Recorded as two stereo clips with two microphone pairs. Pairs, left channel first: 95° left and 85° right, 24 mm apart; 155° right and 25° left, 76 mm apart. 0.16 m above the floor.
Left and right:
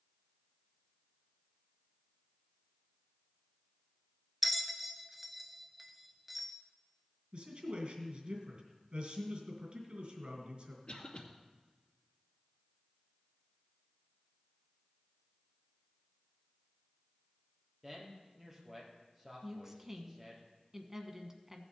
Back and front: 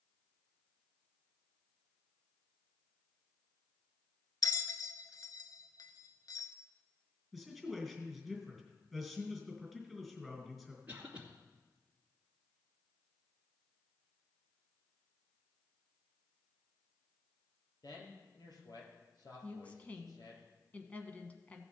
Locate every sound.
4.4 s a bell: 170° right, 0.8 m
7.3 s a man speaking: 70° right, 3 m
10.9 s a cough: 90° left, 2.5 m
17.8 s a man speaking: 170° right, 3.5 m
19.4 s a woman speaking: 125° right, 1.2 m